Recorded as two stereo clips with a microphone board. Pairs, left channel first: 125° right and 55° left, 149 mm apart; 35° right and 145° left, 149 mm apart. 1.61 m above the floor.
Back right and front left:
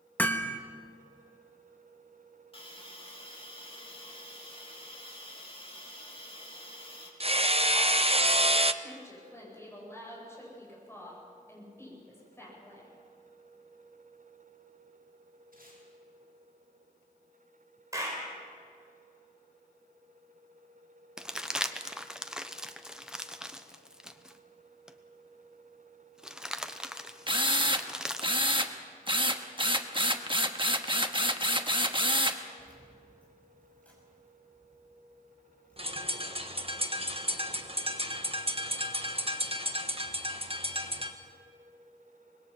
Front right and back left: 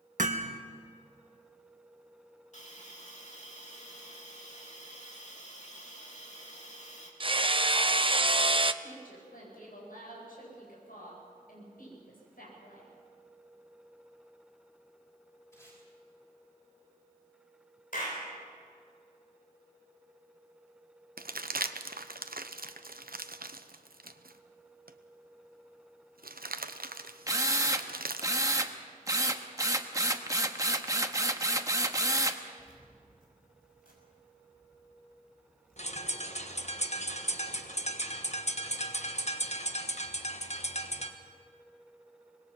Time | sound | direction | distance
0.2 | hammering | 160° left | 1.3 m
2.5 | a hiss | 70° right | 3 m
7.2 | hammering | 95° left | 0.7 m
8.8 | a woman speaking | 50° right | 9 m
15.5 | tape being pulled | 40° left | 8 m
17.9 | a clap | 10° right | 5.5 m
21.2 | crumpling | 140° left | 0.9 m
27.3 | a drill | 90° left | 1.2 m
32.6 | keys jangling | 45° right | 6 m
35.8 | a bird | 5° left | 1.3 m